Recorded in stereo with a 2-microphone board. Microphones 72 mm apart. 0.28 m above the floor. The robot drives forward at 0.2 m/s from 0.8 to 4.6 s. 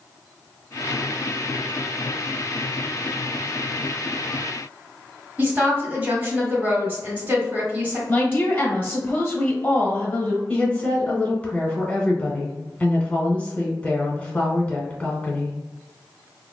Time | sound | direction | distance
5.4 | a woman speaking | 20° right (ahead or behind) | 1.5 m
8.1 | a woman speaking | 35° left (ahead or behind) | 1.0 m
10.5 | a woman speaking | 20° left (ahead or behind) | 1.0 m